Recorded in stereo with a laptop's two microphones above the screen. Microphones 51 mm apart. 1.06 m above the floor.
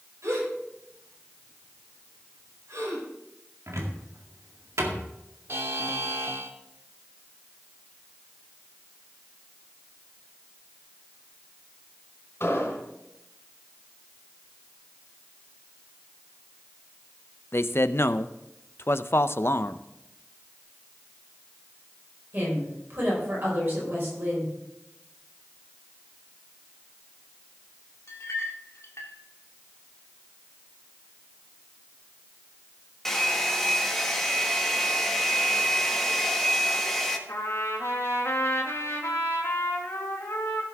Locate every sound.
0.2 s a gasp: 80° right, 5.5 m
3.7 s a cupboard door: 80° right, 2.0 m
5.5 s a buzzer: 60° right (ahead or behind), 1.1 m
12.4 s an explosion: 60° left (ahead or behind), 2.5 m
17.5 s a man speaking: 55° left (ahead or behind), 0.6 m
22.3 s a woman speaking: 45° right (ahead or behind), 5 m
28.1 s a clink: 85° left, 2 m
33.0 s a hair dryer: 5° left (ahead or behind), 1.7 m
37.3 s a trumpet: 70° left (ahead or behind), 2 m